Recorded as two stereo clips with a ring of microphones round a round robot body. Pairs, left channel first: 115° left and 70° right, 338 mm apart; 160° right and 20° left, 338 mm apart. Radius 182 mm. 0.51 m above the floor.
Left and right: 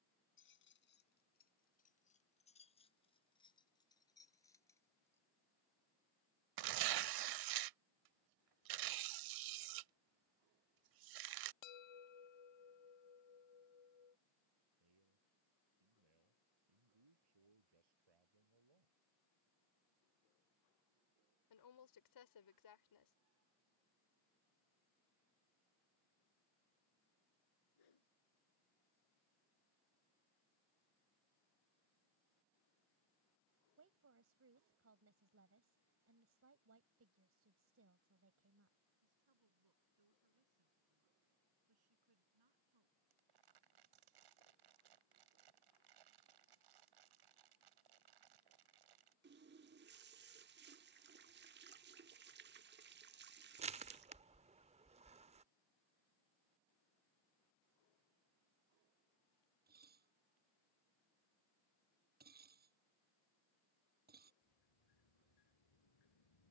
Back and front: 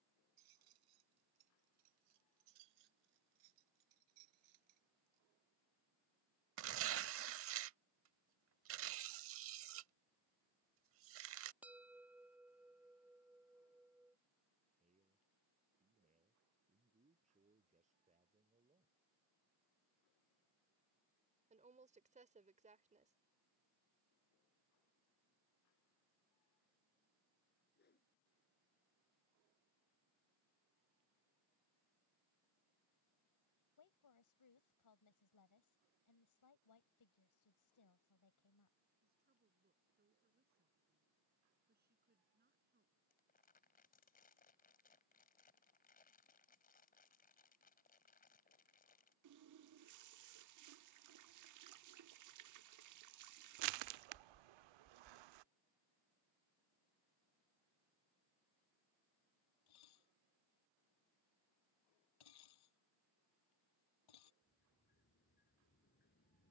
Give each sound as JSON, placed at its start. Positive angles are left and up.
{"t": 0.4, "sound": "keys jangling", "azimuth_deg": 55}
{"t": 6.6, "sound": "tearing paper", "azimuth_deg": -35}
{"t": 11.6, "sound": "a bell", "azimuth_deg": 110}
{"t": 14.8, "sound": "a man speaking", "azimuth_deg": -50}
{"t": 21.5, "sound": "a woman speaking", "azimuth_deg": 90}
{"t": 27.8, "sound": "a whoosh", "azimuth_deg": 140}
{"t": 33.8, "sound": "a woman speaking", "azimuth_deg": -120}
{"t": 39.0, "sound": "a woman speaking", "azimuth_deg": -40}
{"t": 43.1, "sound": "crumpling", "azimuth_deg": -90}
{"t": 49.2, "sound": "a running tap", "azimuth_deg": -10}
{"t": 53.6, "sound": "crushing", "azimuth_deg": 5}
{"t": 59.7, "sound": "dishes clattering", "azimuth_deg": -135}
{"t": 64.4, "sound": "a sliding door", "azimuth_deg": 140}